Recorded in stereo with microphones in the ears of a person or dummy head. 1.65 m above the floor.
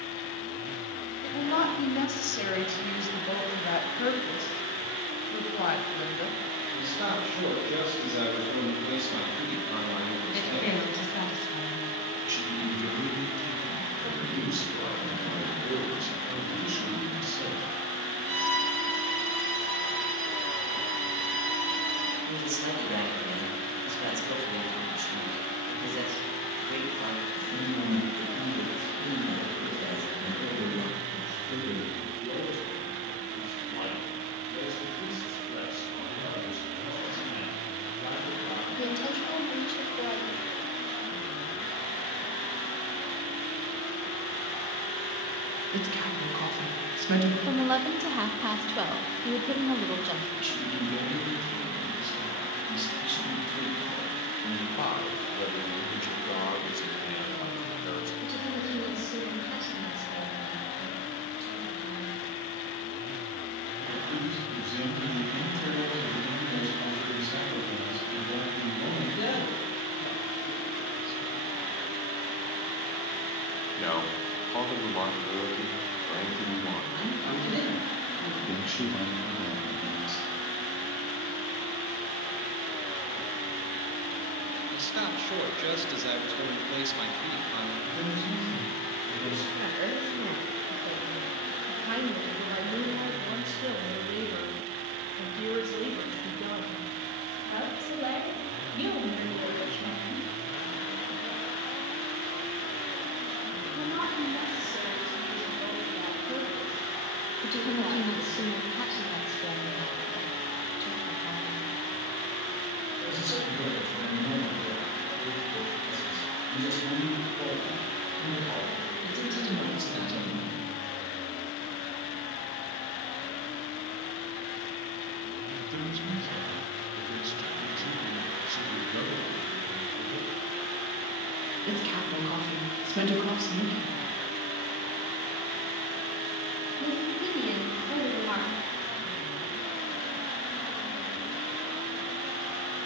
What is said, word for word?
"It will not be necessary to use the boat for that purpose," replied Glinda. We stopped short just as I was going to place my feet upon my uncle's head. It failed to satisfy him. "It should be invariably taken and released by my orders unconditionally consent." With a slightly erratic brain, this rat's cultivated and shrewd, and possessed a great heart of feeling. The intentional breach of light. It's capital coffee. Smudge it. From eleven to half past twelve, he would put in a little judgment. It should be invariably taken in this manner and sufficiently clear cut. And five, whether an individual dog is a man by comparison. But if other humans saw them cutting this thing, the priest examined the entrails of the animals offered in sacrifice and found them bone dead. Now, call them remarkability or anything you want. I'm come to dinner. Then she rang the bell once. We stopped short just as I was going to place my feet upon. There's nothing, I guess. That earth man, said he. A kindly, for by moonlight one still may labor, and here is labor to be done. Well, Sir Larry, you'll marry the rich man. It will not be necessary to use the boat for that purpose. But you come a few months sooner, perhaps you had spare enough for just like having. There's a certain purpose very normal here, a great essence, and just one quality, immortality. It's a tantamount to that anyway. There is no thought against attributing superiority to it. It's capital coffee. Spendercroft's making. Miss Vivian further remarked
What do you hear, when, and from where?
1.2 s a woman speaking: 50° left (ahead or behind), 0.7 m
6.7 s a man speaking: 45° right (ahead or behind), 1.5 m
10.3 s a woman speaking: 55° left (ahead or behind), 1.1 m
12.2 s a man speaking: 15° right (ahead or behind), 1.0 m
14.0 s a man speaking: 85° right, 2.5 m
18.2 s a violin: 60° right (ahead or behind), 2.5 m
22.3 s a man speaking: 60° right (ahead or behind), 1.6 m
27.4 s a man speaking: 65° right (ahead or behind), 1.8 m
32.2 s a man speaking: 40° right (ahead or behind), 3 m
38.8 s a woman speaking: 25° left (ahead or behind), 0.8 m
45.7 s a woman speaking: 60° right (ahead or behind), 1.2 m
47.5 s a woman speaking: 10° right (ahead or behind), 0.5 m
50.4 s a man speaking: 35° right (ahead or behind), 1.9 m
54.8 s a man speaking: 45° left (ahead or behind), 0.7 m
58.2 s a woman speaking: 80° right, 2.0 m
63.9 s a man speaking: 45° right (ahead or behind), 1.8 m
69.2 s a woman speaking: 50° left (ahead or behind), 1.1 m
73.8 s a man speaking: 10° left (ahead or behind), 0.9 m
76.9 s a man speaking: 60° right (ahead or behind), 3.5 m
78.5 s a man speaking: 5° left (ahead or behind), 0.6 m
84.7 s a man speaking: 65° right (ahead or behind), 0.7 m
87.8 s a man speaking: 20° right (ahead or behind), 2.5 m
89.5 s a woman speaking: 60° right (ahead or behind), 0.5 m
91.7 s a woman speaking: 40° right (ahead or behind), 0.6 m
97.5 s a woman speaking: 45° right (ahead or behind), 1.4 m
103.7 s a woman speaking: 30° right (ahead or behind), 0.9 m
107.4 s a woman speaking: 15° left (ahead or behind), 0.6 m
113.0 s a man speaking: 20° right (ahead or behind), 2.5 m
119.0 s a man speaking: 55° right (ahead or behind), 2 m
125.6 s a man speaking: 80° right, 0.9 m
131.7 s a woman speaking: 45° right (ahead or behind), 1.6 m
136.8 s a woman speaking: centre (ahead or behind), 2.5 m